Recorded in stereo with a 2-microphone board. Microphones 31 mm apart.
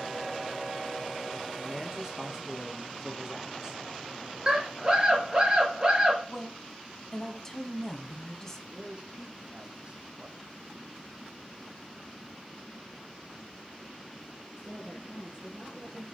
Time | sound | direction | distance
1.6 | a man speaking | 20° right (ahead or behind) | 3 m
4.5 | a scream | 25° right (ahead or behind) | 3 m
6.3 | a woman speaking | 15° left (ahead or behind) | 1.3 m
8.7 | a man speaking | 35° right (ahead or behind) | 1.3 m
14.6 | a woman speaking | 25° right (ahead or behind) | 3 m